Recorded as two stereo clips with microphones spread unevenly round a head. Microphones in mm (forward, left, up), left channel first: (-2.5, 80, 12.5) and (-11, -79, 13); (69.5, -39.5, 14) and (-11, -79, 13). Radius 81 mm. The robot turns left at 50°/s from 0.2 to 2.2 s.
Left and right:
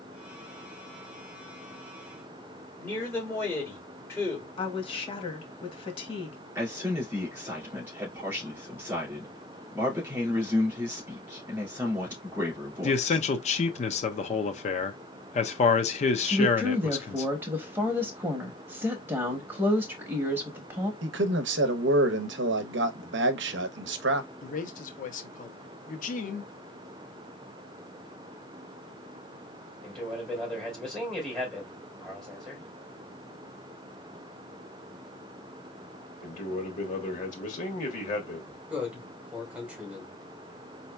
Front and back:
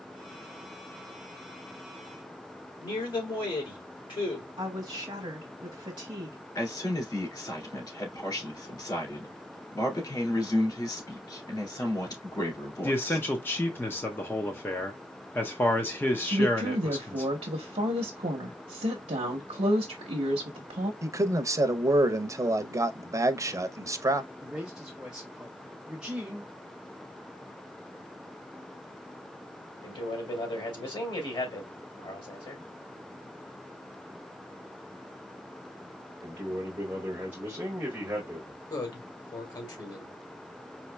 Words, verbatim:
Near the moiety, too. I was shattered with fatigue. As soon as the excitement had partially subsided, Barbicane resumed his speech in a somewhat graver voice. The essential cheapness of the whole affair, as far as his share in it was concerned. Therefore, to the farthest corner, sat down, closed her ears with the palm. He couldn't have said a word until I'd gotten the bag shut and strapped. He raised his voice and called, Eugene. There would have been other heads missing if he had been, Marles answered. And there would have been other heads missing if he had been. Good, poor countryman.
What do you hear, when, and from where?
2.8 s a man speaking: 10° left, 2.5 m
4.6 s a woman speaking: 145° left, 1.1 m
6.5 s a man speaking: 15° right, 2 m
12.8 s a man speaking: 85° left, 0.6 m
16.3 s a woman speaking: 170° right, 0.9 m
21.0 s a man speaking: 100° right, 0.7 m
24.4 s a man speaking: 125° left, 0.8 m
29.8 s a man speaking: straight ahead, 2.5 m
36.2 s a man speaking: 130° left, 1.2 m
38.7 s a man speaking: 10° right, 1.6 m